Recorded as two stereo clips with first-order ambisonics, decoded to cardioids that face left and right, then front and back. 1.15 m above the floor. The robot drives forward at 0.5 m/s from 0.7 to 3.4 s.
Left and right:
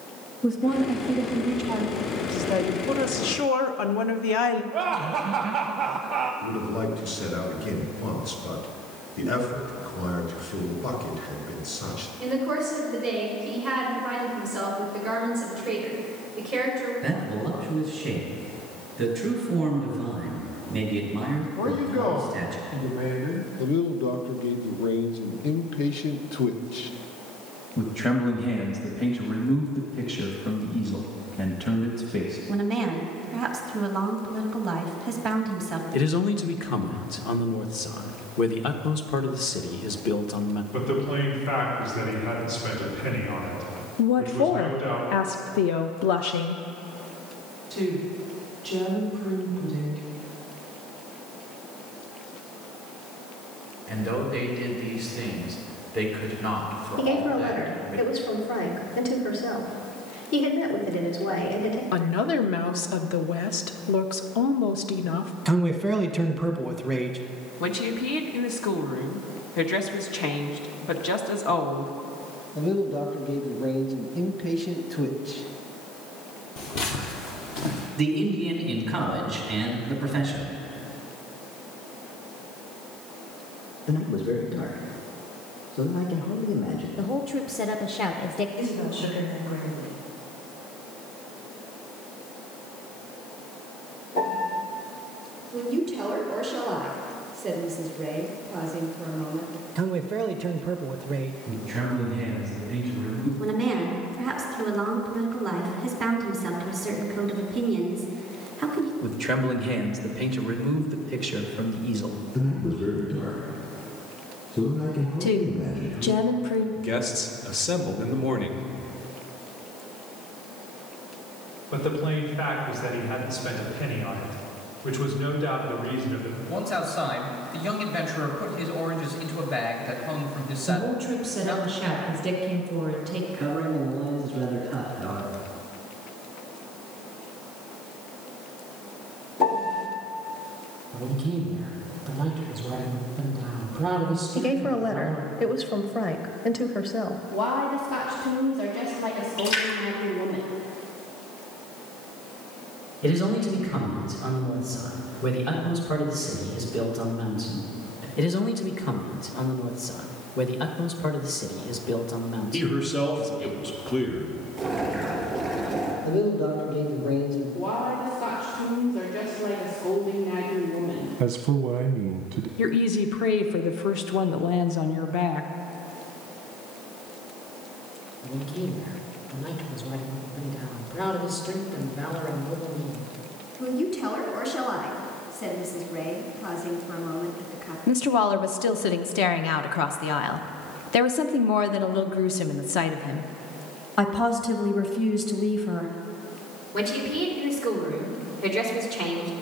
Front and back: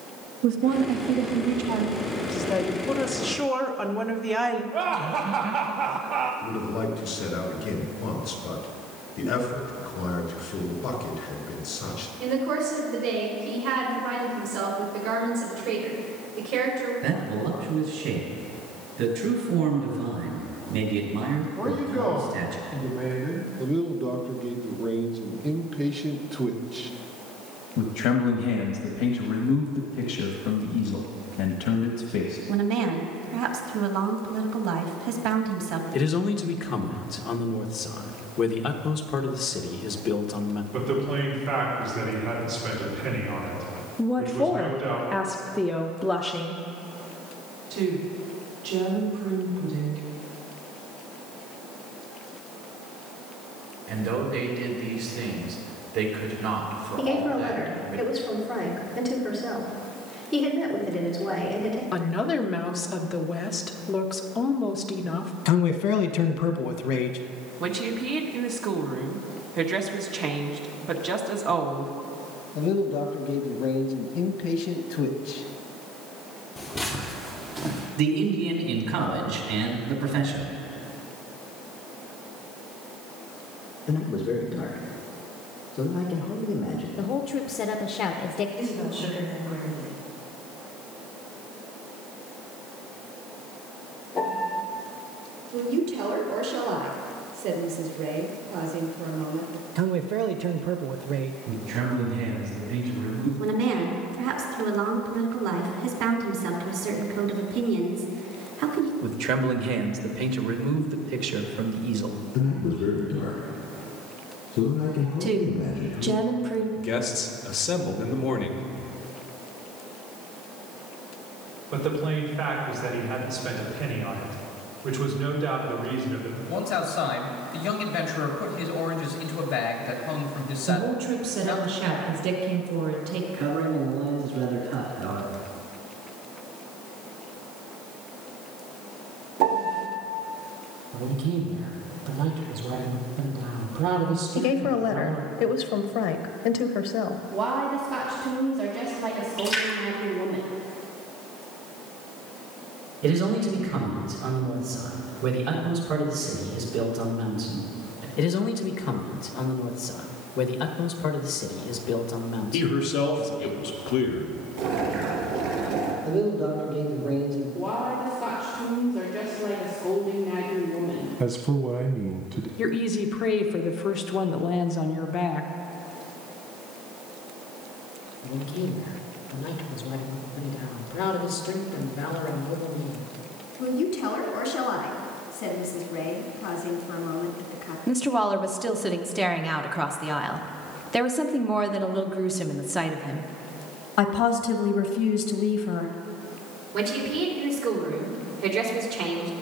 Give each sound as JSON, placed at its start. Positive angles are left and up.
{"t": 0.4, "sound": "a woman speaking", "azimuth_deg": 170, "distance_m": 1.1}
{"t": 2.2, "sound": "a woman speaking", "azimuth_deg": 50, "distance_m": 0.9}
{"t": 4.7, "sound": "laughter", "azimuth_deg": -145, "distance_m": 0.7}
{"t": 6.4, "sound": "a man speaking", "azimuth_deg": 45, "distance_m": 2.5}
{"t": 12.2, "sound": "a woman speaking", "azimuth_deg": 170, "distance_m": 4.0}
{"t": 17.0, "sound": "a man speaking", "azimuth_deg": -175, "distance_m": 4.5}
{"t": 21.6, "sound": "a man speaking", "azimuth_deg": 100, "distance_m": 1.5}
{"t": 23.6, "sound": "a man speaking", "azimuth_deg": 100, "distance_m": 0.9}
{"t": 27.8, "sound": "a man speaking", "azimuth_deg": 20, "distance_m": 1.2}
{"t": 32.5, "sound": "a woman speaking", "azimuth_deg": -170, "distance_m": 1.8}
{"t": 35.9, "sound": "a man speaking", "azimuth_deg": 55, "distance_m": 1.0}
{"t": 40.7, "sound": "a man speaking", "azimuth_deg": 135, "distance_m": 4.5}
{"t": 44.0, "sound": "a woman speaking", "azimuth_deg": 85, "distance_m": 0.5}
{"t": 47.7, "sound": "a woman speaking", "azimuth_deg": 180, "distance_m": 3.0}
{"t": 53.9, "sound": "a man speaking", "azimuth_deg": 155, "distance_m": 3.5}
{"t": 57.0, "sound": "a woman speaking", "azimuth_deg": 95, "distance_m": 3.5}
{"t": 61.9, "sound": "a woman speaking", "azimuth_deg": 70, "distance_m": 0.8}
{"t": 65.5, "sound": "a man speaking", "azimuth_deg": -5, "distance_m": 0.9}
{"t": 67.6, "sound": "a woman speaking", "azimuth_deg": 125, "distance_m": 1.4}
{"t": 72.5, "sound": "a man speaking", "azimuth_deg": 15, "distance_m": 1.3}
{"t": 76.6, "sound": "footsteps", "azimuth_deg": 80, "distance_m": 1.7}
{"t": 78.0, "sound": "a man speaking", "azimuth_deg": -170, "distance_m": 3.0}
{"t": 83.9, "sound": "a man speaking", "azimuth_deg": 55, "distance_m": 1.2}
{"t": 87.0, "sound": "a woman speaking", "azimuth_deg": 35, "distance_m": 0.5}
{"t": 88.6, "sound": "a woman speaking", "azimuth_deg": 90, "distance_m": 4.5}
{"t": 94.2, "sound": "a piano", "azimuth_deg": 75, "distance_m": 1.8}
{"t": 95.5, "sound": "a woman speaking", "azimuth_deg": -160, "distance_m": 3.5}
{"t": 99.8, "sound": "a man speaking", "azimuth_deg": -160, "distance_m": 0.5}
{"t": 101.5, "sound": "a man speaking", "azimuth_deg": -175, "distance_m": 4.5}
{"t": 103.4, "sound": "a woman speaking", "azimuth_deg": -170, "distance_m": 3.0}
{"t": 109.0, "sound": "a man speaking", "azimuth_deg": 175, "distance_m": 1.4}
{"t": 112.3, "sound": "a man speaking", "azimuth_deg": 20, "distance_m": 3.5}
{"t": 115.2, "sound": "a woman speaking", "azimuth_deg": 115, "distance_m": 0.7}
{"t": 116.8, "sound": "a man speaking", "azimuth_deg": 45, "distance_m": 1.1}
{"t": 121.7, "sound": "a man speaking", "azimuth_deg": 145, "distance_m": 4.0}
{"t": 126.5, "sound": "a man speaking", "azimuth_deg": 35, "distance_m": 2.5}
{"t": 130.7, "sound": "a woman speaking", "azimuth_deg": -170, "distance_m": 4.5}
{"t": 133.3, "sound": "a man speaking", "azimuth_deg": -160, "distance_m": 2.0}
{"t": 139.4, "sound": "a piano", "azimuth_deg": 155, "distance_m": 1.1}
{"t": 140.9, "sound": "a man speaking", "azimuth_deg": -160, "distance_m": 4.5}
{"t": 144.3, "sound": "a woman speaking", "azimuth_deg": 20, "distance_m": 0.9}
{"t": 147.3, "sound": "a woman speaking", "azimuth_deg": 130, "distance_m": 1.6}
{"t": 149.4, "sound": "a splash", "azimuth_deg": 95, "distance_m": 3.5}
{"t": 153.0, "sound": "a man speaking", "azimuth_deg": 155, "distance_m": 4.0}
{"t": 158.2, "sound": "a man speaking", "azimuth_deg": 35, "distance_m": 1.3}
{"t": 162.5, "sound": "a man speaking", "azimuth_deg": 15, "distance_m": 2.5}
{"t": 164.6, "sound": "boiling", "azimuth_deg": -165, "distance_m": 4.5}
{"t": 166.0, "sound": "a man speaking", "azimuth_deg": 120, "distance_m": 4.0}
{"t": 167.5, "sound": "a woman speaking", "azimuth_deg": 90, "distance_m": 2.5}
{"t": 171.2, "sound": "a man speaking", "azimuth_deg": -115, "distance_m": 0.5}
{"t": 172.6, "sound": "a woman speaking", "azimuth_deg": 55, "distance_m": 0.7}
{"t": 178.2, "sound": "a man speaking", "azimuth_deg": 15, "distance_m": 2.5}
{"t": 183.6, "sound": "a woman speaking", "azimuth_deg": 25, "distance_m": 3.0}
{"t": 187.9, "sound": "a woman speaking", "azimuth_deg": 95, "distance_m": 0.7}
{"t": 194.0, "sound": "a woman speaking", "azimuth_deg": 20, "distance_m": 1.3}
{"t": 196.7, "sound": "a woman speaking", "azimuth_deg": 150, "distance_m": 3.0}